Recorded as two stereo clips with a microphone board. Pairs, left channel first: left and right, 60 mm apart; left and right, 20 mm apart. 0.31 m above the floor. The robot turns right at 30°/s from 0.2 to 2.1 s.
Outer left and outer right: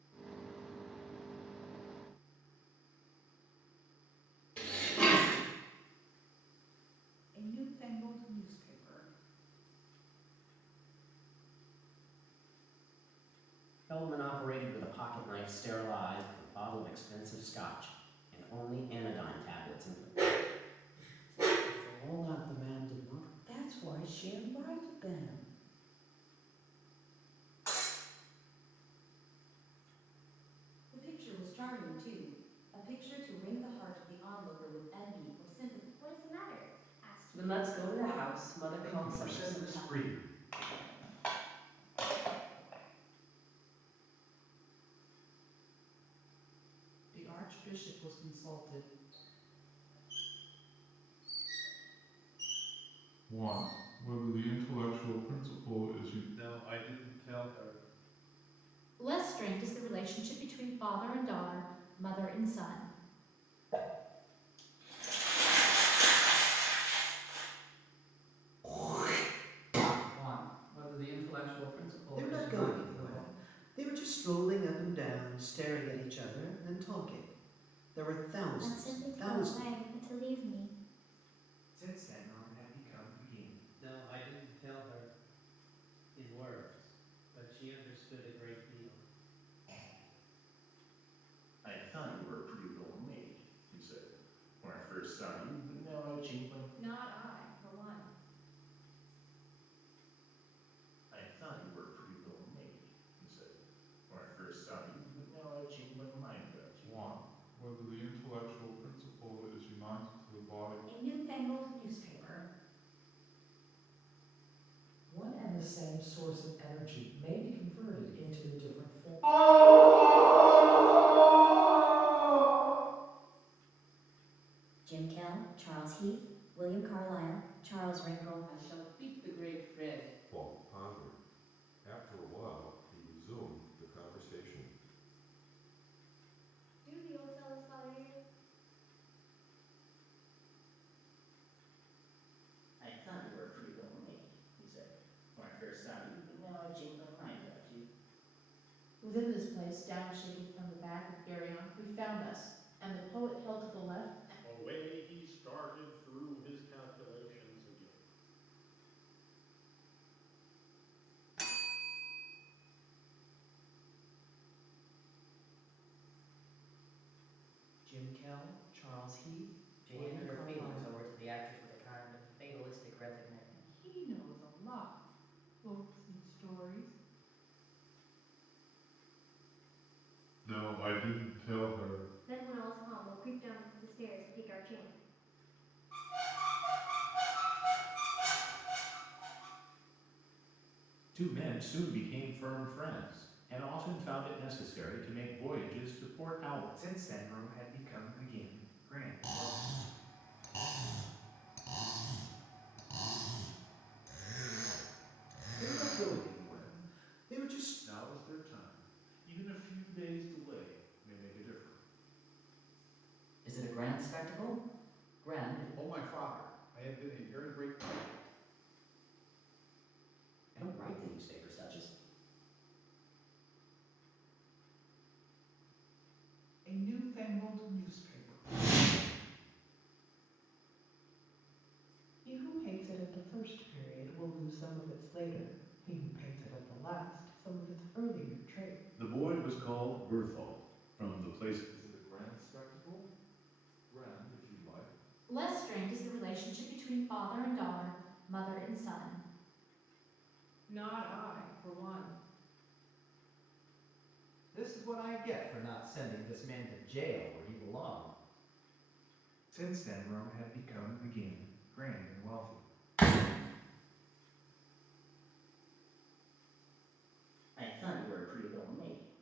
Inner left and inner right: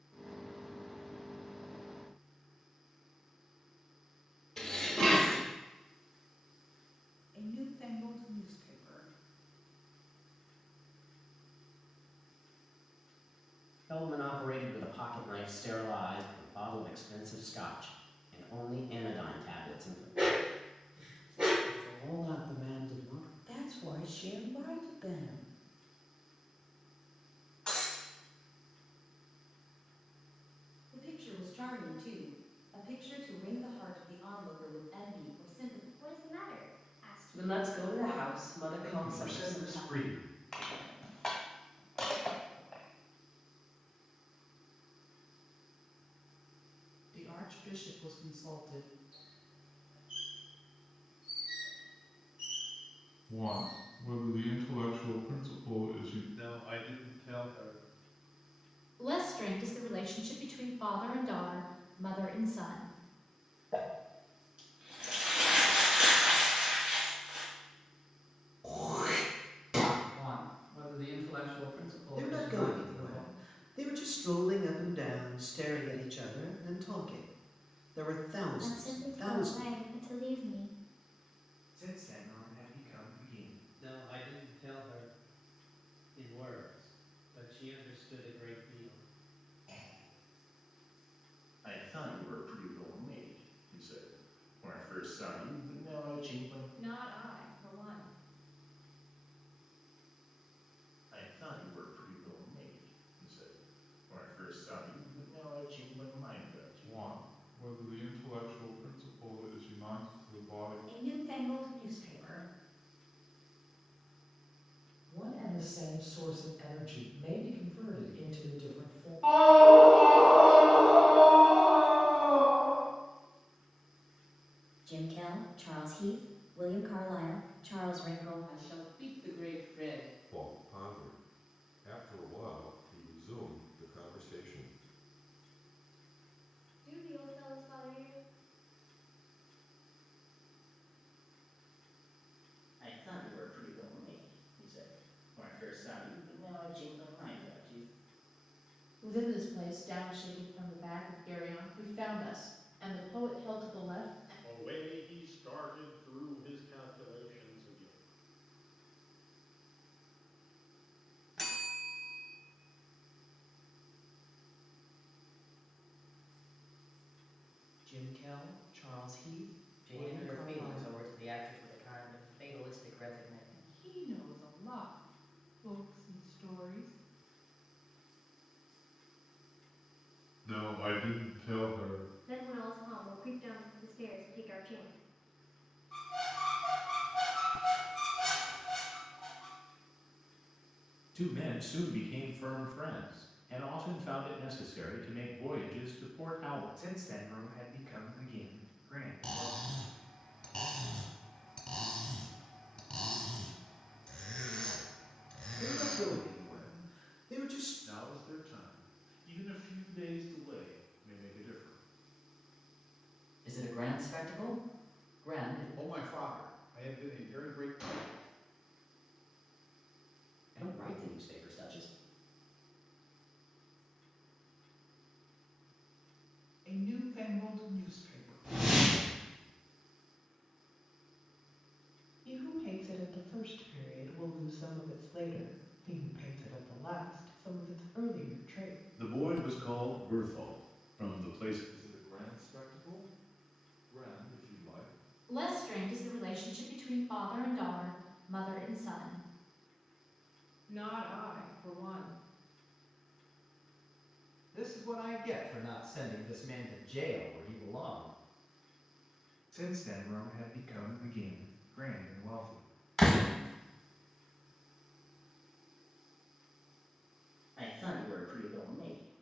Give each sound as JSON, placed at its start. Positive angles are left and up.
{"t": 4.6, "sound": "dishes clattering", "side_deg": 20, "distance_m": 0.6}
{"t": 7.3, "sound": "a woman speaking", "side_deg": 25, "distance_m": 1.0}
{"t": 13.9, "sound": "a man speaking", "side_deg": 5, "distance_m": 1.1}
{"t": 20.1, "sound": "a dog barking", "side_deg": -70, "distance_m": 1.8}
{"t": 21.7, "sound": "a man speaking", "side_deg": 0, "distance_m": 0.9}
{"t": 23.5, "sound": "a woman speaking", "side_deg": 15, "distance_m": 1.3}
{"t": 27.7, "sound": "breaking glass", "side_deg": 45, "distance_m": 1.0}
{"t": 30.9, "sound": "a woman speaking", "side_deg": -40, "distance_m": 1.6}
{"t": 36.0, "sound": "a woman speaking", "side_deg": 25, "distance_m": 0.9}
{"t": 37.3, "sound": "a woman speaking", "side_deg": -35, "distance_m": 1.5}
{"t": 38.8, "sound": "a man speaking", "side_deg": -20, "distance_m": 1.5}
{"t": 40.5, "sound": "crushing", "side_deg": 20, "distance_m": 1.1}
{"t": 47.1, "sound": "a woman speaking", "side_deg": 30, "distance_m": 1.2}
{"t": 49.1, "sound": "a squeak", "side_deg": -75, "distance_m": 1.8}
{"t": 53.3, "sound": "a man speaking", "side_deg": 15, "distance_m": 1.1}
{"t": 56.3, "sound": "a man speaking", "side_deg": -35, "distance_m": 1.4}
{"t": 59.0, "sound": "a woman speaking", "side_deg": 5, "distance_m": 0.9}
{"t": 63.7, "sound": "crumpling", "side_deg": -70, "distance_m": 1.4}
{"t": 68.6, "sound": "throat clearing", "side_deg": -25, "distance_m": 1.1}
{"t": 70.1, "sound": "a man speaking", "side_deg": -25, "distance_m": 1.6}
{"t": 72.2, "sound": "a man speaking", "side_deg": -20, "distance_m": 0.9}
{"t": 78.6, "sound": "a woman speaking", "side_deg": -10, "distance_m": 1.4}
{"t": 81.8, "sound": "a man speaking", "side_deg": -45, "distance_m": 2.0}
{"t": 83.8, "sound": "a man speaking", "side_deg": -40, "distance_m": 1.0}
{"t": 89.7, "sound": "a clunk", "side_deg": -50, "distance_m": 1.9}
{"t": 91.6, "sound": "a man speaking", "side_deg": -30, "distance_m": 1.3}
{"t": 96.8, "sound": "a woman speaking", "side_deg": -30, "distance_m": 1.1}
{"t": 101.1, "sound": "a man speaking", "side_deg": -45, "distance_m": 1.6}
{"t": 106.8, "sound": "a man speaking", "side_deg": -5, "distance_m": 1.0}
{"t": 110.9, "sound": "a woman speaking", "side_deg": -20, "distance_m": 1.0}
{"t": 115.1, "sound": "a woman speaking", "side_deg": -30, "distance_m": 1.9}
{"t": 119.2, "sound": "a scream", "side_deg": -45, "distance_m": 1.2}
{"t": 124.9, "sound": "a woman speaking", "side_deg": -20, "distance_m": 0.9}
{"t": 128.5, "sound": "a woman speaking", "side_deg": -25, "distance_m": 1.1}
{"t": 130.3, "sound": "a man speaking", "side_deg": 35, "distance_m": 1.1}
{"t": 136.8, "sound": "a woman speaking", "side_deg": 5, "distance_m": 1.0}
{"t": 142.8, "sound": "a man speaking", "side_deg": -45, "distance_m": 1.9}
{"t": 149.0, "sound": "a woman speaking", "side_deg": -40, "distance_m": 1.3}
{"t": 154.4, "sound": "a man speaking", "side_deg": -5, "distance_m": 0.9}
{"t": 161.4, "sound": "a bell", "side_deg": -5, "distance_m": 0.6}
{"t": 167.9, "sound": "a woman speaking", "side_deg": -20, "distance_m": 0.9}
{"t": 169.9, "sound": "a man speaking", "side_deg": -15, "distance_m": 1.6}
{"t": 173.5, "sound": "a woman speaking", "side_deg": 20, "distance_m": 1.0}
{"t": 180.4, "sound": "a man speaking", "side_deg": 20, "distance_m": 1.2}
{"t": 182.3, "sound": "a woman speaking", "side_deg": -40, "distance_m": 2.0}
{"t": 185.9, "sound": "a squeak", "side_deg": 15, "distance_m": 0.7}
{"t": 191.2, "sound": "a man speaking", "side_deg": 5, "distance_m": 1.2}
{"t": 196.8, "sound": "a man speaking", "side_deg": -45, "distance_m": 2.0}
{"t": 199.2, "sound": "cutlery clinking", "side_deg": 40, "distance_m": 1.0}
{"t": 205.6, "sound": "a man speaking", "side_deg": -20, "distance_m": 1.4}
{"t": 207.8, "sound": "a man speaking", "side_deg": -40, "distance_m": 1.2}
{"t": 213.4, "sound": "a man speaking", "side_deg": -25, "distance_m": 1.5}
{"t": 215.8, "sound": "a man speaking", "side_deg": -10, "distance_m": 1.1}
{"t": 217.8, "sound": "a gunshot", "side_deg": -30, "distance_m": 1.0}
{"t": 220.6, "sound": "a man speaking", "side_deg": -35, "distance_m": 1.1}
{"t": 226.7, "sound": "a woman speaking", "side_deg": -45, "distance_m": 1.8}
{"t": 228.4, "sound": "a whoosh", "side_deg": -55, "distance_m": 1.9}
{"t": 232.2, "sound": "a woman speaking", "side_deg": 25, "distance_m": 1.0}
{"t": 239.0, "sound": "a man speaking", "side_deg": -35, "distance_m": 1.1}
{"t": 241.7, "sound": "a man speaking", "side_deg": -50, "distance_m": 1.8}
{"t": 245.3, "sound": "a woman speaking", "side_deg": -40, "distance_m": 1.6}
{"t": 250.7, "sound": "a woman speaking", "side_deg": -10, "distance_m": 1.2}
{"t": 254.5, "sound": "a man speaking", "side_deg": 30, "distance_m": 1.2}
{"t": 259.5, "sound": "a man speaking", "side_deg": 0, "distance_m": 1.4}
{"t": 263.0, "sound": "a door slam", "side_deg": 20, "distance_m": 0.8}
{"t": 267.6, "sound": "a man speaking", "side_deg": -40, "distance_m": 1.6}